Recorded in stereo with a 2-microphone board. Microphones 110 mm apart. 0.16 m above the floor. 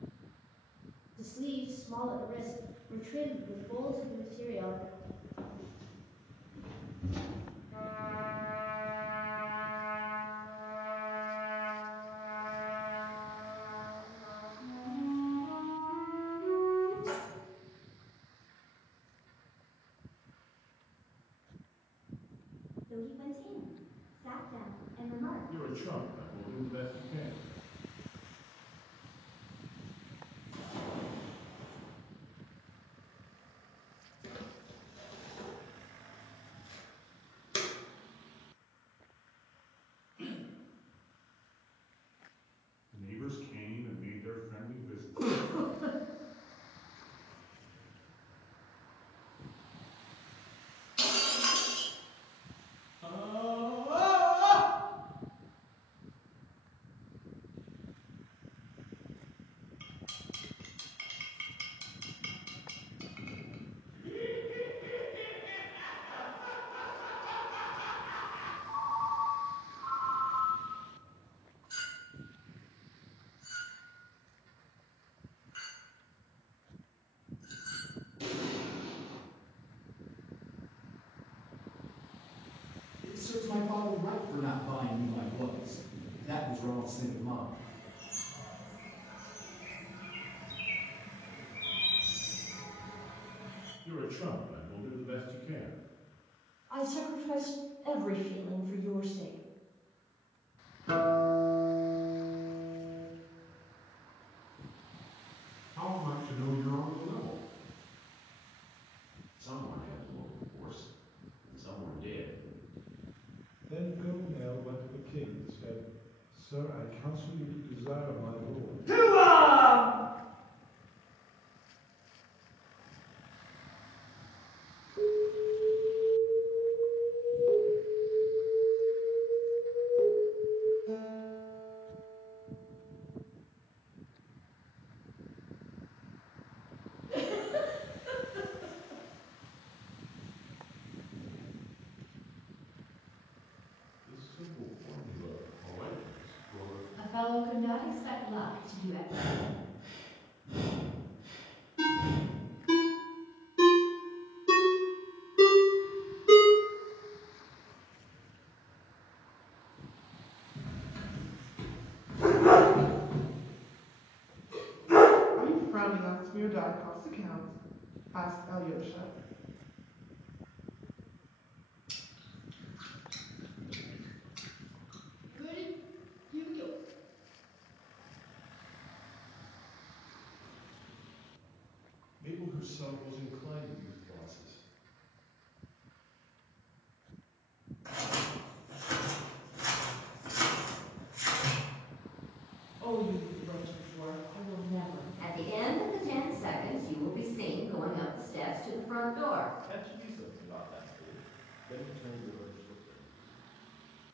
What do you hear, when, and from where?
1.2 s a woman speaking: 10° right (ahead or behind), 1.0 m
5.0 s footsteps: 30° left (ahead or behind), 1.1 m; by 7.5 s 20° right (ahead or behind), 1.8 m
7.7 s a trumpet: 25° left (ahead or behind), 1.2 m
14.6 s a flute: 45° left (ahead or behind), 0.9 m
17.1 s keys jangling: 25° left (ahead or behind), 0.7 m
22.9 s a woman speaking: 55° right (ahead or behind), 1.7 m
25.5 s a man speaking: 20° right (ahead or behind), 1.2 m
30.5 s a splash: 75° left (ahead or behind), 1.0 m
34.2 s crumpling: 50° left (ahead or behind), 0.6 m
40.2 s throat clearing: 10° right (ahead or behind), 1.2 m
42.9 s a man speaking: centre (ahead or behind), 1.4 m
45.2 s a giggle: centre (ahead or behind), 0.6 m
51.0 s breaking glass: 5° left (ahead or behind), 1.0 m
53.0 s a scream: 55° right (ahead or behind), 1.8 m
59.8 s cutlery clinking: 15° right (ahead or behind), 0.6 m
63.9 s laughter: 30° left (ahead or behind), 1.4 m
68.7 s a ringtone: 15° right (ahead or behind), 0.6 m
71.7 s a clink: 40° left (ahead or behind), 0.7 m
78.2 s an explosion: 60° right (ahead or behind), 0.6 m
83.0 s a man speaking: 10° right (ahead or behind), 1.7 m
87.5 s a bird: 25° left (ahead or behind), 0.6 m
93.8 s a man speaking: 25° right (ahead or behind), 1.8 m
96.7 s a woman speaking: 5° left (ahead or behind), 1.0 m
100.9 s a guitar: 45° right (ahead or behind), 0.7 m
105.8 s a man speaking: 5° right (ahead or behind), 1.9 m
109.4 s a man speaking: 45° right (ahead or behind), 1.8 m
113.7 s a man speaking: 10° left (ahead or behind), 1.0 m
118.9 s a shout: 30° left (ahead or behind), 1.5 m
125.0 s an alarm: 5° left (ahead or behind), 0.9 m
130.9 s a guitar: 60° right (ahead or behind), 1.8 m
137.1 s a giggle: 15° right (ahead or behind), 1.3 m
144.1 s a man speaking: 30° left (ahead or behind), 1.9 m
147.0 s a woman speaking: 35° left (ahead or behind), 1.6 m
149.1 s breathing: 40° right (ahead or behind), 0.7 m
151.8 s a ringtone: 40° left (ahead or behind), 1.5 m
160.6 s cutlery clinking: 20° left (ahead or behind), 0.8 m
162.2 s a dog barking: 15° left (ahead or behind), 0.7 m
165.4 s a woman speaking: 5° left (ahead or behind), 1.2 m
171.9 s chewing: 5° right (ahead or behind), 0.9 m
175.3 s a child speaking: 35° right (ahead or behind), 0.9 m
182.2 s a man speaking: 25° right (ahead or behind), 1.4 m
187.8 s scissors: 30° right (ahead or behind), 0.8 m
192.8 s a woman speaking: 40° left (ahead or behind), 1.9 m
195.2 s a woman speaking: 15° left (ahead or behind), 1.4 m
199.7 s a man speaking: 20° left (ahead or behind), 1.5 m